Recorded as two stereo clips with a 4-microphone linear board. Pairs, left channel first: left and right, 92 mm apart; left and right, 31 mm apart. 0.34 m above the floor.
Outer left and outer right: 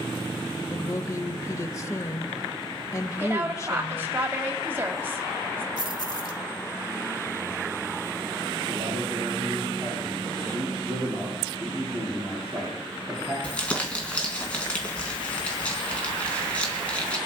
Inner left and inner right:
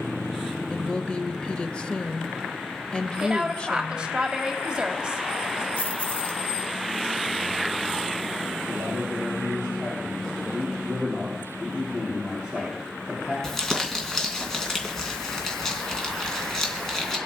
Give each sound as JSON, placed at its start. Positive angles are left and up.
{"t": 0.7, "sound": "a woman speaking", "side_deg": 35, "distance_m": 1.1}
{"t": 3.2, "sound": "a woman speaking", "side_deg": -25, "distance_m": 2.0}
{"t": 5.8, "sound": "keys jangling", "side_deg": 55, "distance_m": 1.4}
{"t": 8.7, "sound": "a man speaking", "side_deg": -20, "distance_m": 9.5}
{"t": 13.4, "sound": "crumpling", "side_deg": 15, "distance_m": 3.5}